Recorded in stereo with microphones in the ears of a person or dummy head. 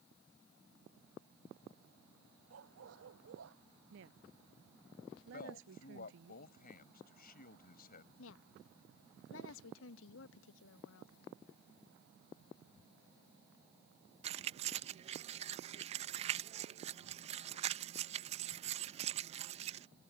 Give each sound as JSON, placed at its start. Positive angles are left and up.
{"t": 2.5, "sound": "a dog barking", "side_deg": -85}
{"t": 3.9, "sound": "a woman speaking", "side_deg": -70}
{"t": 5.3, "sound": "a man speaking", "side_deg": 45}
{"t": 8.2, "sound": "a woman speaking", "side_deg": 80}
{"t": 14.2, "sound": "keys jangling", "side_deg": -35}